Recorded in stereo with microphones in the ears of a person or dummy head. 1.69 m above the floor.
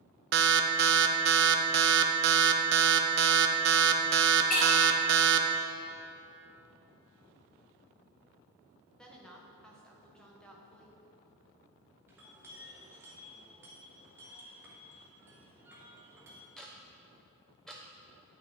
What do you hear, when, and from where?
0.3 s an alarm: 60° right (ahead or behind), 0.5 m
4.5 s breaking glass: 40° left (ahead or behind), 2 m
9.0 s a woman speaking: centre (ahead or behind), 1.2 m
12.1 s a clink: 5° right (ahead or behind), 1.2 m
16.6 s ticking: 10° left (ahead or behind), 0.7 m